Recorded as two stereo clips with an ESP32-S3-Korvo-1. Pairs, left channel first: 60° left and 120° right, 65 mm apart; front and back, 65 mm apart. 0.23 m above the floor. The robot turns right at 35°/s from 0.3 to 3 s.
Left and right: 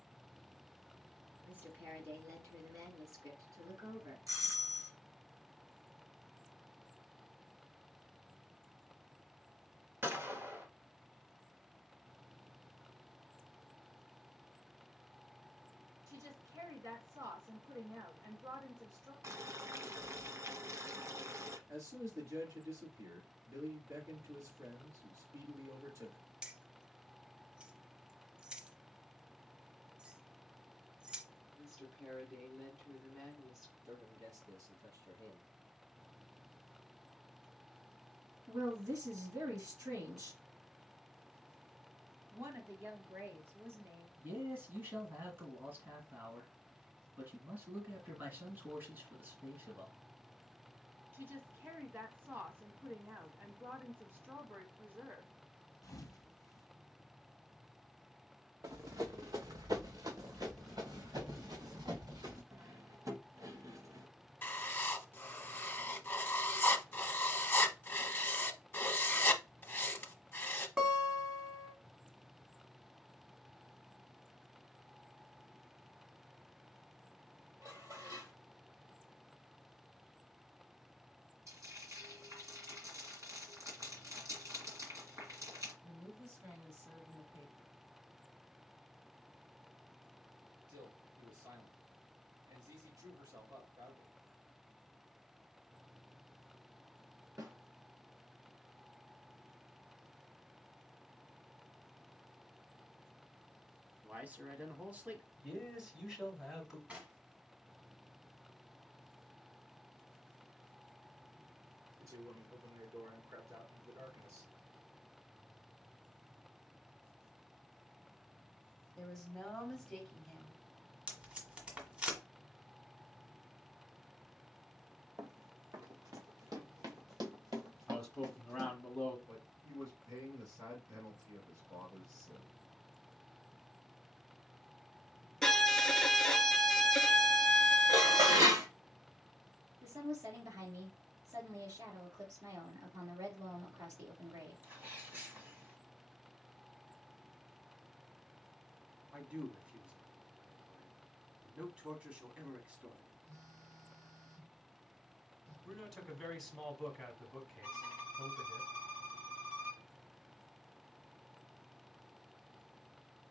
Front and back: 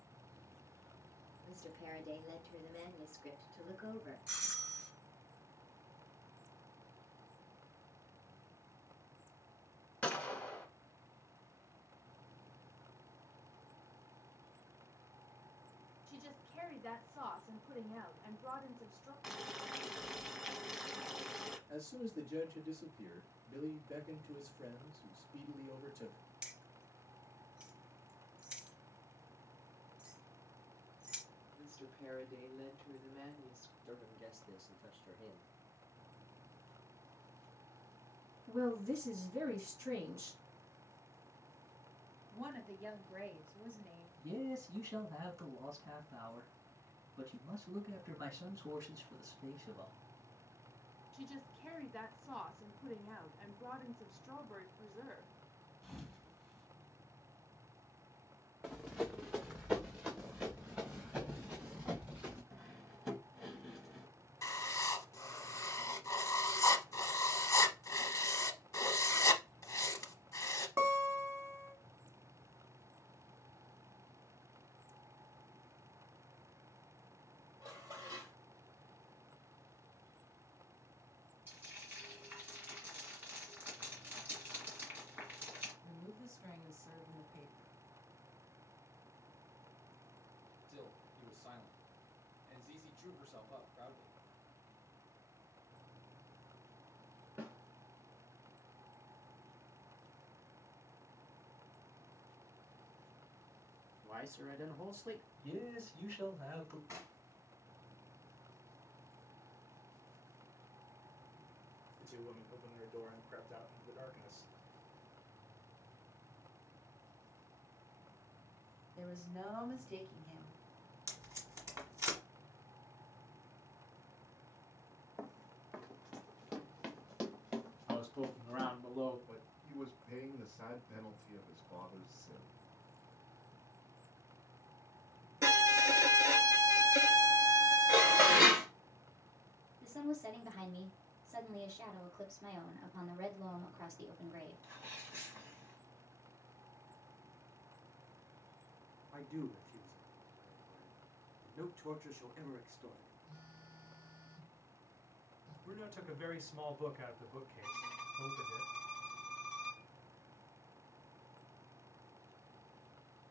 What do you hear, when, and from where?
1.4 s a woman speaking: 175° left, 2.5 m; by 4.2 s 130° right, 2.5 m
4.3 s a doorbell: 115° right, 3.5 m
10.0 s a gunshot: 70° right, 1.1 m
16.1 s a woman speaking: 125° right, 2.5 m
19.2 s boiling: 95° right, 0.6 m
21.7 s a man speaking: 140° right, 2.5 m
26.4 s keys jangling: 145° right, 0.6 m
31.6 s a woman speaking: 165° left, 1.7 m
33.9 s a man speaking: 115° right, 3 m
38.5 s a woman speaking: 140° right, 2 m
42.3 s a woman speaking: 135° right, 1.2 m
44.2 s a man speaking: 170° right, 2 m
51.1 s a woman speaking: 100° right, 1.1 m
55.8 s a thud: 95° left, 0.9 m
58.6 s running footsteps: 100° right, 1.1 m; by 62.4 s 115° right, 3 m
62.5 s cutlery clinking: 100° right, 1.8 m
64.4 s writing: 10° left, 0.7 m
70.8 s a guitar: 170° left, 1.3 m
77.6 s dishes clattering: 145° right, 3 m
81.5 s frying: 130° right, 1.9 m
85.8 s a woman speaking: 145° right, 2 m
90.7 s a man speaking: 125° right, 3.5 m
97.4 s a snare drum: 125° right, 1.6 m
104.0 s a man speaking: 170° right, 1.2 m
105.4 s a man speaking: 165° left, 1.7 m
106.9 s knocking: straight behind, 1.4 m
112.0 s a man speaking: 140° right, 3.5 m
119.0 s a woman speaking: 145° left, 1.4 m
121.1 s tape being pulled: straight behind, 1.5 m
125.2 s running footsteps: 95° right, 0.8 m; by 128.8 s 115° right, 3 m
127.9 s a man speaking: 145° left, 1.4 m
129.3 s a man speaking: 125° right, 3 m
135.4 s a violin: 145° left, 0.7 m
137.9 s dishes clattering: 110° right, 2 m
139.8 s a woman speaking: 140° right, 3.5 m
144.6 s a sneeze: 155° right, 2 m
149.1 s a man speaking: 175° left, 1.3 m
153.3 s a phone buzzing: 115° right, 2 m
155.7 s a man speaking: 150° left, 1.4 m
157.6 s a violin: 115° right, 1.6 m